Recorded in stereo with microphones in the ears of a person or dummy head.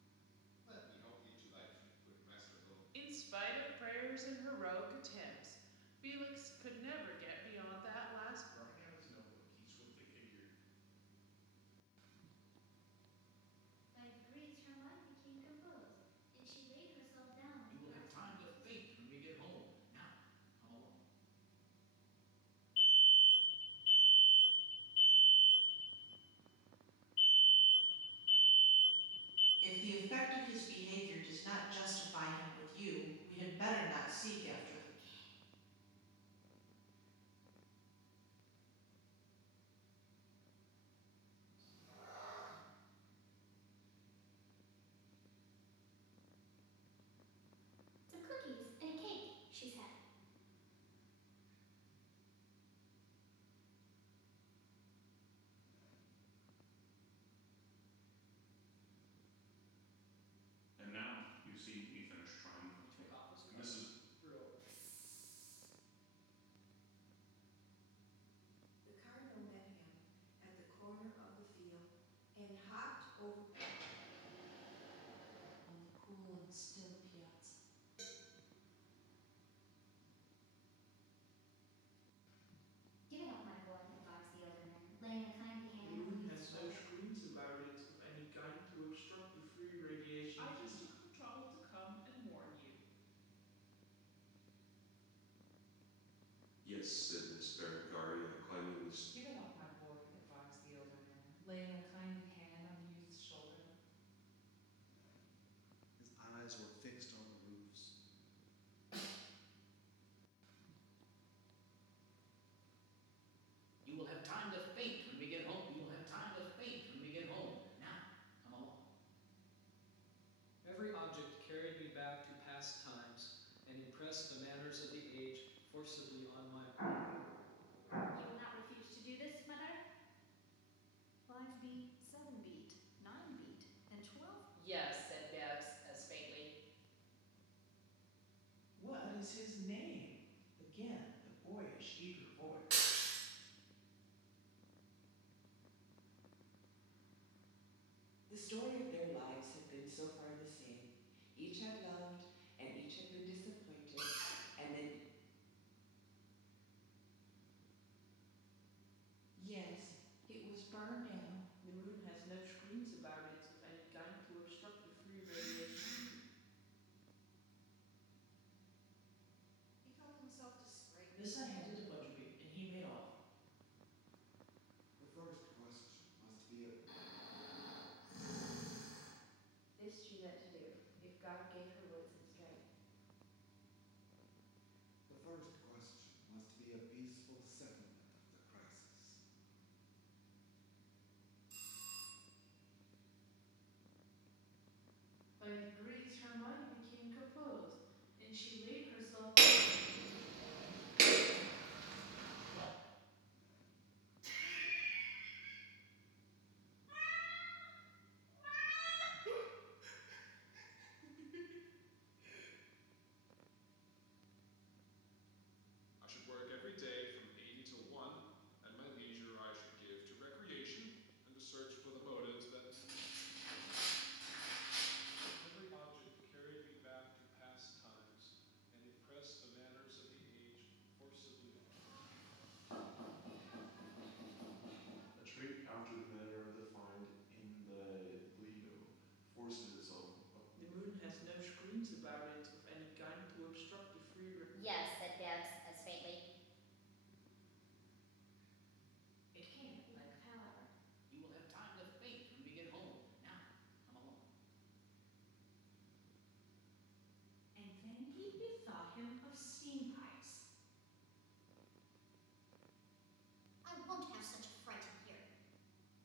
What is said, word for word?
But, you know, you two like would wrestle a little. In spite of prayers and heroic attempts, Felix could never get beyond that last part. Right now, his notebook, he's with the figure. By degrees, her mind became composed, and she laid herself down. You will have time to think when we get home. Now, come along. If the effect of his behavior does not justify him with you, we had better not seek after him. Some cookies and a cake she's had. And now, you see me finish triumphantly. And this is... The cardinal met him at the corner of the field and hopped over on the cool and still piazza. Giving up my boy, advised the elder man, laying a kindly hand on his shoulder. Has no screens about it of any kind to obstruct the free radiation. I just took the trouble to come and warn you. Yes, said Miss Berengaria, climbing this. Give it up, my boy, advised the elder man, laying a kindly hand on the youth's shoulder. His eyes were fixed on the roofs. You will have time to faint when we get home. You will have time to faint when we get home. Now, come along. Every object carried me back to past times and impressed the manners of the age forcibly on my part. You will not refuse to do this, Mother? Five beat, seven beat, nine beat, and twelve. Yes, said Debs as faintly. What is his name? Again, the boyish, eager voice. The story of their lives had been so far the same. Each had loved, and each had been disappointed, and then... Yes, it was burned down. The room has no screens about it of any kind to obstruct the free radiation. He felt himself disgraced. This I handed to Budgerby, and he made off. The first question must be a... This she meant to do, if God gave her wits and strength. The first question must be a peaceful settlement of the crisis. By degrees, her mind became composed, and she laid herself every day from eighty to one, and my leisure I should give to recreation and to search for the motives that... Every object carried me back to past times and impressed the manners of the age forcibly. A trait after the manner defined in the Lido forces itself up. The moon has no screens about it of any kind to obstruct the free... Yes, said Debs as faintly. It came, but however. You will have time to think when we get home. Now, come along. And then he bethought him of steam pipes. I won't have such a fright in here.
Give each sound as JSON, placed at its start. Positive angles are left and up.
{"t": 0.6, "sound": "a man speaking", "side_deg": 80, "distance_m": 1.4}
{"t": 2.9, "sound": "a woman speaking", "side_deg": -80, "distance_m": 0.6}
{"t": 8.5, "sound": "a man speaking", "side_deg": 35, "distance_m": 1.4}
{"t": 13.9, "sound": "a woman speaking", "side_deg": 65, "distance_m": 1.7}
{"t": 17.7, "sound": "a man speaking", "side_deg": -60, "distance_m": 1.6}
{"t": 22.8, "sound": "a fire alarm", "side_deg": 60, "distance_m": 1.7}
{"t": 29.6, "sound": "a woman speaking", "side_deg": 30, "distance_m": 1.6}
{"t": 35.0, "sound": "whispering", "side_deg": -15, "distance_m": 1.7}
{"t": 41.6, "sound": "a cat meowing", "side_deg": -10, "distance_m": 1.9}
{"t": 48.1, "sound": "a woman speaking", "side_deg": -35, "distance_m": 1.5}
{"t": 60.8, "sound": "a man speaking", "side_deg": 5, "distance_m": 1.0}
{"t": 62.8, "sound": "a man speaking", "side_deg": 50, "distance_m": 0.9}
{"t": 64.6, "sound": "a hiss", "side_deg": -20, "distance_m": 1.6}
{"t": 68.8, "sound": "a woman speaking", "side_deg": 75, "distance_m": 1.3}
{"t": 73.5, "sound": "a sliding door", "side_deg": 30, "distance_m": 1.2}
{"t": 75.7, "sound": "a woman speaking", "side_deg": 20, "distance_m": 0.9}
{"t": 78.0, "sound": "a man speaking", "side_deg": 0, "distance_m": 0.8}
{"t": 83.1, "sound": "a woman speaking", "side_deg": 85, "distance_m": 1.7}
{"t": 85.8, "sound": "a woman speaking", "side_deg": 80, "distance_m": 1.5}
{"t": 90.4, "sound": "a woman speaking", "side_deg": 55, "distance_m": 0.6}
{"t": 96.6, "sound": "a man speaking", "side_deg": 50, "distance_m": 0.9}
{"t": 99.1, "sound": "a woman speaking", "side_deg": -20, "distance_m": 1.9}
{"t": 106.0, "sound": "a man speaking", "side_deg": 60, "distance_m": 0.5}
{"t": 108.9, "sound": "a snare drum", "side_deg": 25, "distance_m": 1.6}
{"t": 113.8, "sound": "a man speaking", "side_deg": -40, "distance_m": 0.8}
{"t": 115.7, "sound": "a man speaking", "side_deg": -70, "distance_m": 0.7}
{"t": 120.6, "sound": "a man speaking", "side_deg": 75, "distance_m": 0.6}
{"t": 126.8, "sound": "an explosion", "side_deg": 60, "distance_m": 1.4}
{"t": 128.1, "sound": "a woman speaking", "side_deg": 60, "distance_m": 0.5}
{"t": 131.3, "sound": "a woman speaking", "side_deg": 80, "distance_m": 0.5}
{"t": 134.6, "sound": "a woman speaking", "side_deg": -10, "distance_m": 1.1}
{"t": 138.8, "sound": "a woman speaking", "side_deg": 40, "distance_m": 1.6}
{"t": 142.7, "sound": "breaking glass", "side_deg": -35, "distance_m": 1.5}
{"t": 148.3, "sound": "a woman speaking", "side_deg": 35, "distance_m": 0.7}
{"t": 154.0, "sound": "a cupboard door", "side_deg": -30, "distance_m": 1.3}
{"t": 159.4, "sound": "a woman speaking", "side_deg": 10, "distance_m": 0.7}
{"t": 161.6, "sound": "a woman speaking", "side_deg": 10, "distance_m": 0.9}
{"t": 165.2, "sound": "a phone buzzing", "side_deg": -50, "distance_m": 0.6}
{"t": 169.8, "sound": "a woman speaking", "side_deg": 40, "distance_m": 1.4}
{"t": 171.2, "sound": "a woman speaking", "side_deg": 40, "distance_m": 1.3}
{"t": 175.0, "sound": "a man speaking", "side_deg": -20, "distance_m": 1.1}
{"t": 176.9, "sound": "snoring", "side_deg": 60, "distance_m": 0.5}
{"t": 179.8, "sound": "a woman speaking", "side_deg": 30, "distance_m": 1.0}
{"t": 185.1, "sound": "a man speaking", "side_deg": 50, "distance_m": 0.5}
{"t": 191.5, "sound": "a bell", "side_deg": -25, "distance_m": 1.7}
{"t": 195.4, "sound": "a woman speaking", "side_deg": 15, "distance_m": 1.5}
{"t": 199.4, "sound": "hammering", "side_deg": -45, "distance_m": 0.6}
{"t": 204.2, "sound": "laughter", "side_deg": -65, "distance_m": 0.8}
{"t": 206.9, "sound": "a cat meowing", "side_deg": 25, "distance_m": 1.4}
{"t": 209.2, "sound": "a giggle", "side_deg": -40, "distance_m": 1.0}
{"t": 216.0, "sound": "a man speaking", "side_deg": 75, "distance_m": 0.6}
{"t": 222.7, "sound": "tearing paper", "side_deg": 25, "distance_m": 1.8}
{"t": 225.4, "sound": "a man speaking", "side_deg": 5, "distance_m": 0.7}
{"t": 231.7, "sound": "knocking", "side_deg": 55, "distance_m": 1.3}
{"t": 235.2, "sound": "a man speaking", "side_deg": 50, "distance_m": 1.6}
{"t": 240.6, "sound": "a woman speaking", "side_deg": -45, "distance_m": 1.0}
{"t": 244.5, "sound": "a woman speaking", "side_deg": 10, "distance_m": 0.6}
{"t": 249.3, "sound": "a woman speaking", "side_deg": 65, "distance_m": 1.2}
{"t": 251.1, "sound": "a man speaking", "side_deg": -25, "distance_m": 0.8}
{"t": 257.6, "sound": "a woman speaking", "side_deg": 50, "distance_m": 1.1}
{"t": 263.6, "sound": "a woman speaking", "side_deg": -70, "distance_m": 0.8}